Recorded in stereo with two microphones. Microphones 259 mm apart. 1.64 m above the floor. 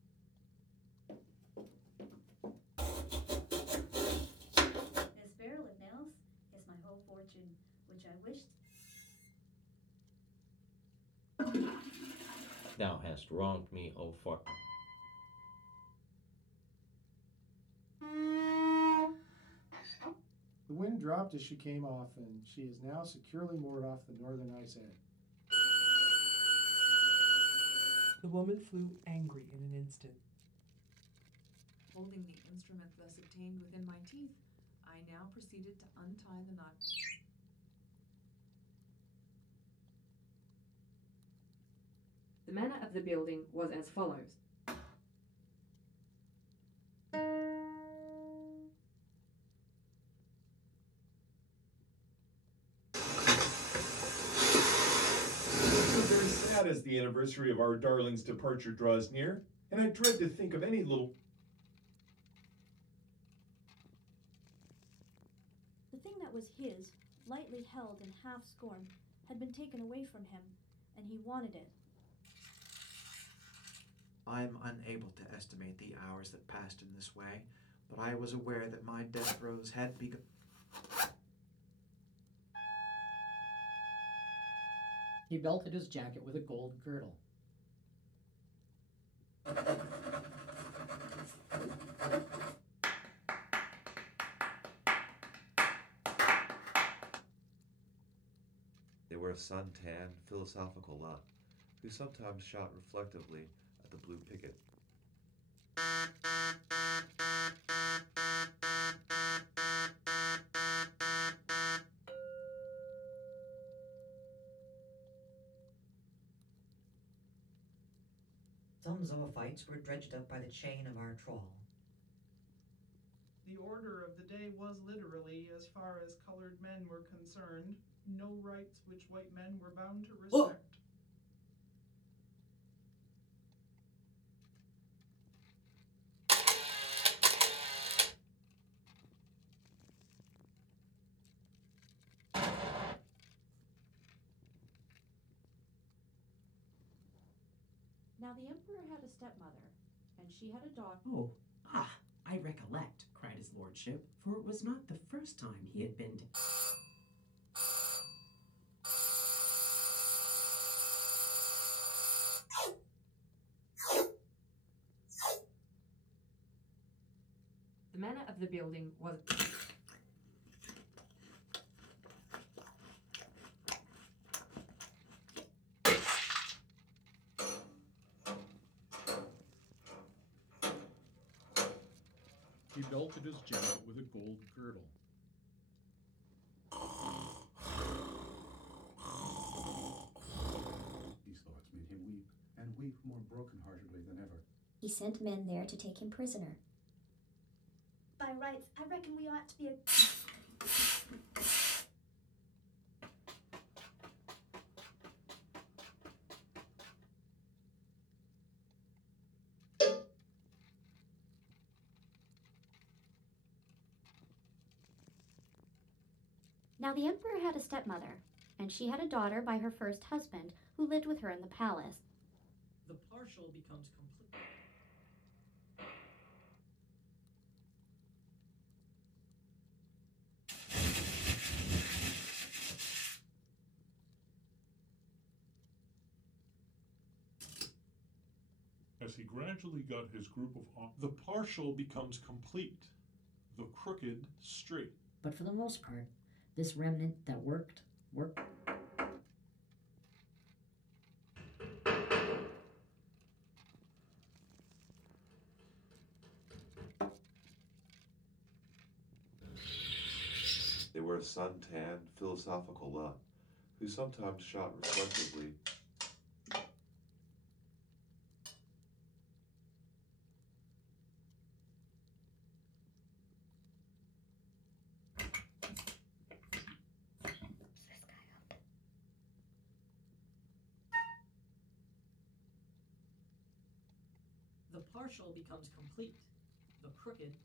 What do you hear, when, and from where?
1.1 s running footsteps: 25° left (ahead or behind), 1.7 m; by 2.6 s 35° left (ahead or behind), 2.5 m
2.8 s chopping: 20° right (ahead or behind), 1.3 m
5.1 s a woman speaking: 45° left (ahead or behind), 2.5 m
8.6 s a squeak: 40° left (ahead or behind), 1.6 m
11.4 s a toilet flushing: 20° left (ahead or behind), 1.0 m
12.8 s a man speaking: 25° left (ahead or behind), 0.5 m
14.5 s a piano: 30° left (ahead or behind), 2.5 m
18.0 s a shout: 70° left (ahead or behind), 1.1 m
20.7 s a man speaking: 15° right (ahead or behind), 1.2 m
25.5 s a violin: 35° right (ahead or behind), 0.9 m
28.2 s a woman speaking: 30° right (ahead or behind), 0.7 m
31.9 s a woman speaking: 80° left, 0.8 m
36.8 s a ringtone: 40° left (ahead or behind), 1.6 m
42.5 s a woman speaking: 35° left (ahead or behind), 0.8 m
44.7 s a thud: 5° right (ahead or behind), 1.3 m
47.1 s a guitar: 15° left (ahead or behind), 1.2 m
52.9 s breathing: 15° right (ahead or behind), 1.4 m
55.8 s a man speaking: 45° left (ahead or behind), 2 m
60.0 s cutlery clinking: 40° left (ahead or behind), 2.5 m
65.9 s a woman speaking: 15° left (ahead or behind), 0.8 m
72.2 s a squeak: 35° left (ahead or behind), 2.5 m
74.3 s a man speaking: 60° left (ahead or behind), 0.8 m
79.2 s a zipper: 70° left (ahead or behind), 0.5 m
82.5 s a trumpet: 50° left (ahead or behind), 0.9 m
85.3 s a man speaking: 15° right (ahead or behind), 1.1 m
89.5 s writing: 40° left (ahead or behind), 2.5 m
92.8 s a clap: 5° right (ahead or behind), 0.6 m
96.2 s a clap: 40° left (ahead or behind), 1.2 m
99.1 s a man speaking: 40° right (ahead or behind), 0.5 m
105.8 s an alarm: 5° left (ahead or behind), 0.8 m
112.1 s a clink: 10° left (ahead or behind), 1.8 m
118.8 s a man speaking: 40° left (ahead or behind), 2.5 m
123.5 s a woman speaking: 80° left, 1.7 m
130.3 s a shout: 20° left (ahead or behind), 0.6 m
136.3 s a camera shutter: 25° right (ahead or behind), 0.5 m
142.3 s an explosion: 20° right (ahead or behind), 0.9 m
148.2 s a woman speaking: 10° right (ahead or behind), 0.8 m
151.1 s a woman speaking: 60° left (ahead or behind), 1.2 m
156.3 s a doorbell: 20° right (ahead or behind), 0.7 m
162.5 s tape being pulled: 25° left (ahead or behind), 0.7 m
167.9 s a woman speaking: centre (ahead or behind), 1.9 m
169.3 s chewing: 60° left (ahead or behind), 0.5 m
175.8 s a splash: centre (ahead or behind), 1.4 m
177.4 s a rattle: 75° left (ahead or behind), 1.6 m
182.8 s a man speaking: 55° left (ahead or behind), 0.6 m
186.7 s snoring: 10° right (ahead or behind), 0.8 m
191.2 s a man speaking: 30° left (ahead or behind), 2 m
194.8 s a woman speaking: 20° right (ahead or behind), 1.0 m
198.2 s a woman speaking: 45° left (ahead or behind), 2.5 m
199.9 s a splash: 60° left (ahead or behind), 0.9 m
203.0 s running footsteps: 10° right (ahead or behind), 1.9 m; by 207.1 s 40° left (ahead or behind), 3 m
209.8 s a cowbell: 20° left (ahead or behind), 1.0 m
216.8 s a woman speaking: 5° right (ahead or behind), 0.7 m
222.8 s a man speaking: 50° left (ahead or behind), 2.5 m
224.3 s a gunshot: 50° left (ahead or behind), 2.5 m
230.5 s crumpling: 45° left (ahead or behind), 2.5 m
237.4 s scissors: 65° left (ahead or behind), 1.6 m
239.0 s a man speaking: 30° right (ahead or behind), 0.7 m
241.0 s a man speaking: 25° right (ahead or behind), 0.9 m
245.2 s a man speaking: 45° left (ahead or behind), 0.9 m
248.4 s knocking: 10° right (ahead or behind), 0.9 m
251.4 s hammering: 5° left (ahead or behind), 1.2 m
257.0 s a thud: 45° left (ahead or behind), 1.5 m
259.4 s a bird: 50° left (ahead or behind), 2.0 m
260.9 s a man speaking: 25° left (ahead or behind), 1.4 m
264.8 s crushing: 15° left (ahead or behind), 1.4 m
268.4 s cutlery clinking: 20° right (ahead or behind), 0.9 m
275.1 s a pop: 20° right (ahead or behind), 1.0 m
277.8 s whispering: 35° left (ahead or behind), 0.7 m
280.9 s a flute: 60° left (ahead or behind), 1.8 m
284.7 s a man speaking: 65° left (ahead or behind), 1.4 m